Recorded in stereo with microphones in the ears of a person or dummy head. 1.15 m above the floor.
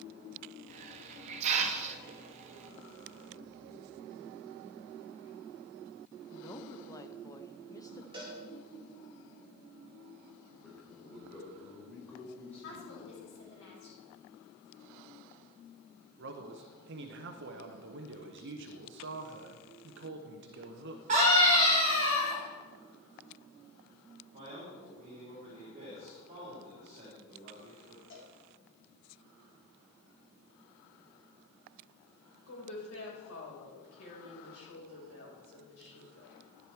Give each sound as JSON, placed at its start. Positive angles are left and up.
{"t": 0.7, "sound": "a hiss", "side_deg": -35, "distance_m": 1.1}
{"t": 6.3, "sound": "a woman speaking", "side_deg": 20, "distance_m": 0.8}
{"t": 8.1, "sound": "a cowbell", "side_deg": -20, "distance_m": 2.0}
{"t": 10.6, "sound": "a man speaking", "side_deg": 10, "distance_m": 4.5}
{"t": 12.6, "sound": "a woman speaking", "side_deg": 70, "distance_m": 3.5}
{"t": 16.2, "sound": "a man speaking", "side_deg": -55, "distance_m": 0.8}
{"t": 21.1, "sound": "a scream", "side_deg": -35, "distance_m": 1.5}
{"t": 24.3, "sound": "a man speaking", "side_deg": -35, "distance_m": 3.0}
{"t": 28.1, "sound": "a cowbell", "side_deg": 65, "distance_m": 3.0}
{"t": 32.5, "sound": "a woman speaking", "side_deg": 85, "distance_m": 4.5}